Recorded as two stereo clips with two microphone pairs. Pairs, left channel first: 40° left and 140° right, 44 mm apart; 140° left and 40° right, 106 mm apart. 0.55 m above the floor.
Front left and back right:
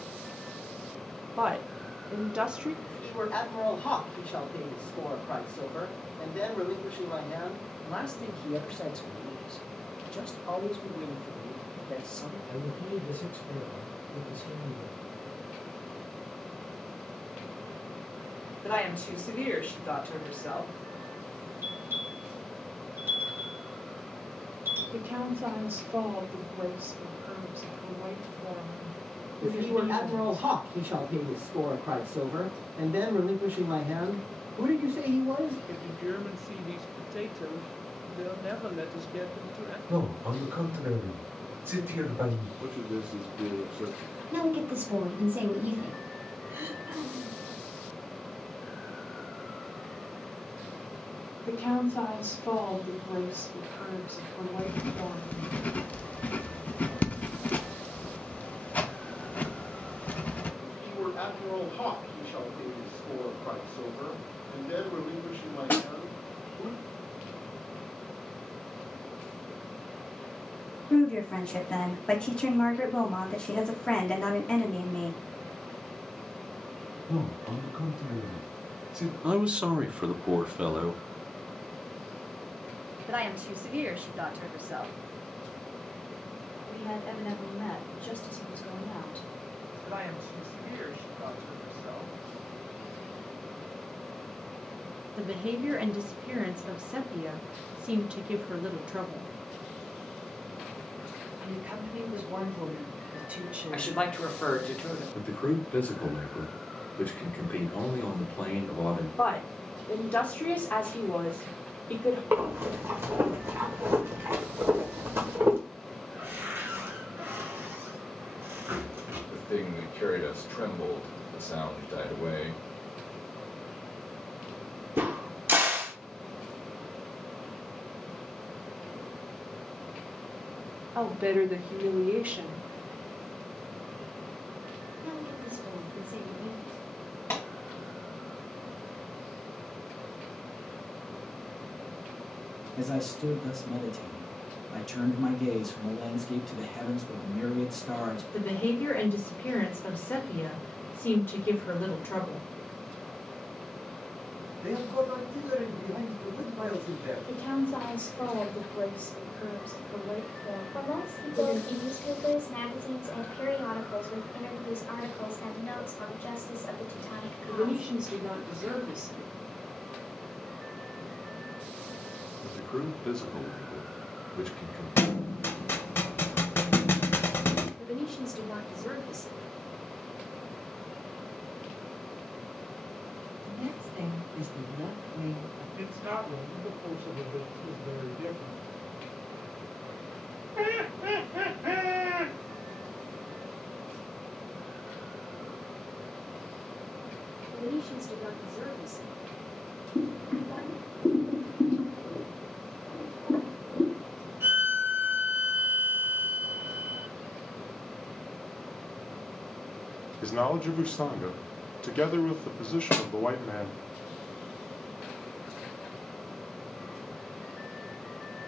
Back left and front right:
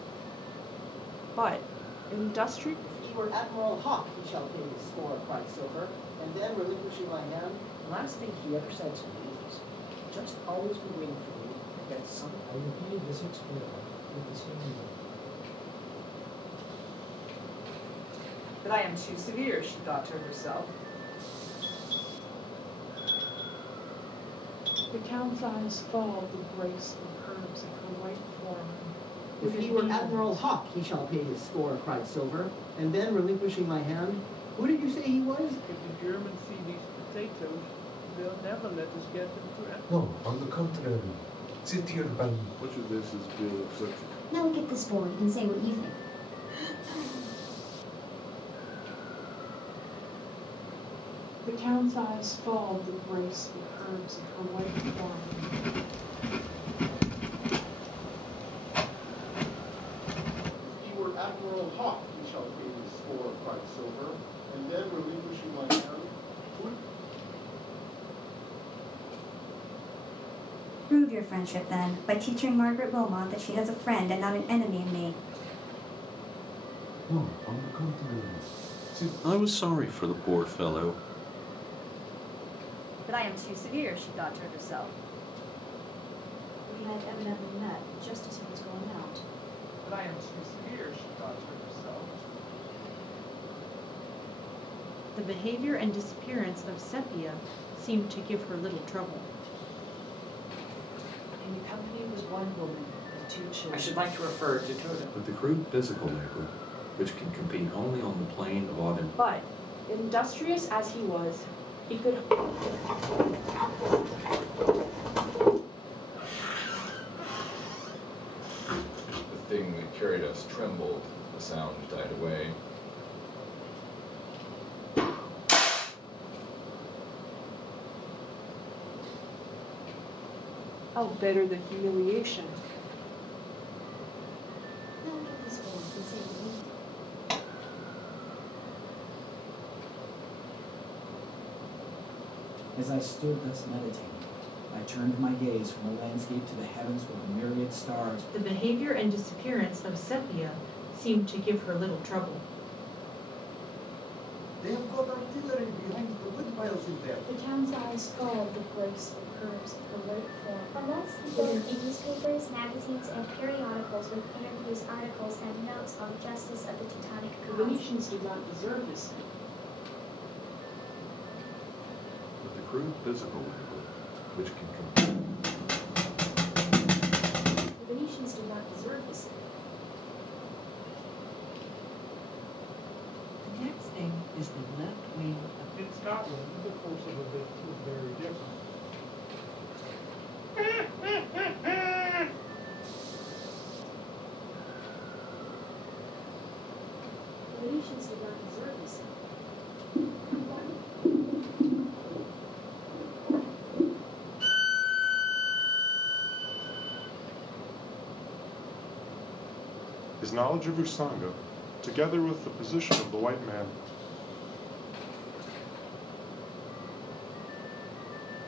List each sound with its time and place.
1.4 s a woman speaking: 135° right, 0.6 m
2.8 s a man speaking: 5° right, 2 m
7.8 s a man speaking: 15° left, 1.2 m
12.5 s a man speaking: 5° left, 3 m
18.6 s a woman speaking: 75° left, 1.7 m
21.6 s a bell: 120° right, 4 m
24.9 s a woman speaking: 150° right, 1.5 m
29.4 s a man speaking: 130° right, 2 m
35.7 s a woman speaking: 125° left, 0.7 m
39.9 s a man speaking: 125° right, 4 m
42.6 s a man speaking: 145° right, 0.6 m
44.3 s a woman speaking: 105° right, 3 m
46.5 s throat clearing: 115° right, 1.9 m
51.5 s a woman speaking: 15° left, 3 m
54.6 s writing: 70° left, 0.5 m
60.6 s a man speaking: 10° left, 2.5 m
65.7 s a snare drum: 70° left, 2 m
70.9 s a woman speaking: 50° left, 1.2 m
77.1 s a man speaking: 160° left, 1.4 m
79.2 s a man speaking: 135° right, 0.6 m
83.1 s a woman speaking: 105° right, 0.8 m
86.7 s a woman speaking: 5° left, 1.6 m
89.8 s a woman speaking: 135° right, 3.5 m
95.2 s a woman speaking: 135° right, 0.8 m
101.4 s a woman speaking: 90° right, 2.5 m
103.7 s a man speaking: 5° left, 1.1 m
105.1 s a man speaking: 50° left, 1.7 m
109.2 s a woman speaking: 65° left, 1.8 m
112.3 s breathing: 125° right, 1.2 m
116.2 s a cupboard door: 155° right, 2.5 m
119.3 s a man speaking: 60° left, 1.9 m
125.0 s a crack: 145° right, 0.8 m
130.9 s a woman speaking: 95° right, 1.1 m
135.0 s a woman speaking: 100° right, 3 m
137.3 s a clap: 50° left, 1.7 m
142.8 s a man speaking: 35° right, 1.3 m
148.3 s a woman speaking: 60° left, 1.7 m
154.6 s a man speaking: 135° right, 3.5 m
157.3 s a woman speaking: 5° left, 2.5 m
160.7 s a woman speaking: 15° left, 2.5 m
167.5 s a woman speaking: 100° right, 1.4 m
172.4 s a man speaking: 5° left, 1.0 m
175.0 s a thud: 65° left, 0.5 m
177.8 s a woman speaking: 35° right, 1.8 m
183.4 s a woman speaking: 125° right, 1.7 m
185.8 s a man speaking: 115° right, 2 m
190.6 s laughter: 130° right, 3.5 m
197.5 s a woman speaking: 60° right, 0.8 m
199.9 s boiling: 20° right, 1.8 m
204.4 s a violin: 135° right, 3.5 m
210.2 s a man speaking: 60° left, 0.7 m
212.9 s a snare drum: 5° left, 0.9 m